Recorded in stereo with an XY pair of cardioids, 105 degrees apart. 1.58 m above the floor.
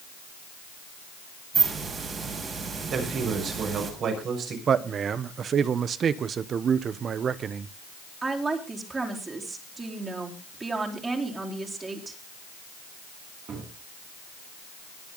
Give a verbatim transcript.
Their femurs were held quite close together. But, ma'am, a fatal mistake was at the root of my reckoning. I like these premises, do you know, beyond any on the estate.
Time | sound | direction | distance
1.5 | a hiss | 40° right | 4.5 m
2.9 | a man speaking | 60° right | 6.5 m
4.7 | a man speaking | 50° right | 1.0 m
8.2 | a woman speaking | 25° right | 4 m
13.5 | a cupboard door | 65° right | 4 m